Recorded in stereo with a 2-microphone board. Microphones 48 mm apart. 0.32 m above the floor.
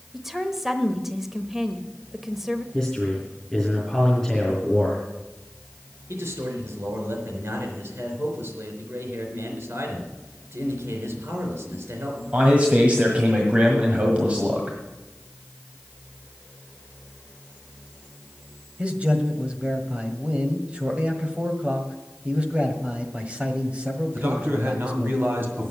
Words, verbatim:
He turned suddenly to his companion, the conservative. History is an appalling tale of war. He distorted his lower lip and nodded his head hopelessly at the gray-haired man beside him, to indicate his powerlessness to help. On his face there came a grim and hopeless look. His judgment was verified when, shortly after four o'clock, he was gratified by citing several... The doctor had not realized before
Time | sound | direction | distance
0.1 | a woman speaking | 5° right (ahead or behind) | 1.0 m
2.7 | a man speaking | 10° left (ahead or behind) | 4.5 m
6.1 | a man speaking | 70° right (ahead or behind) | 3.5 m
12.3 | a man speaking | 25° right (ahead or behind) | 1.5 m
18.8 | a man speaking | 25° right (ahead or behind) | 1.5 m
24.1 | a man speaking | 50° right (ahead or behind) | 2.0 m